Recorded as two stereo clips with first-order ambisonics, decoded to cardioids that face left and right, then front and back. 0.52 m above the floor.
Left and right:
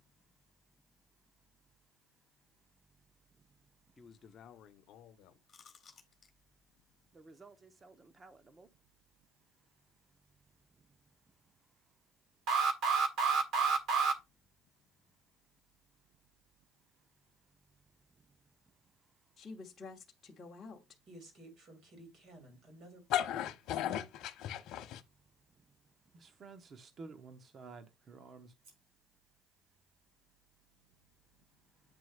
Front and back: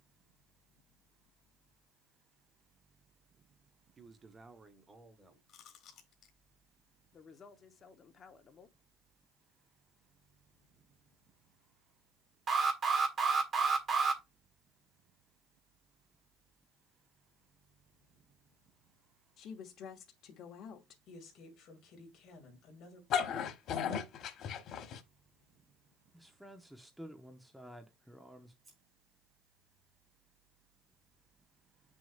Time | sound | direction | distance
4.0 | a man speaking | 145° left | 0.6 m
5.5 | chewing | 25° left | 1.8 m
7.1 | a woman speaking | 30° right | 0.7 m
12.5 | an alarm | 120° right | 1.5 m
19.4 | a woman speaking | 15° left | 1.1 m
21.1 | a woman speaking | 40° right | 3 m
23.1 | a dog barking | 45° left | 0.8 m
26.1 | a man speaking | 90° right | 0.7 m
28.6 | scissors | 110° right | 4 m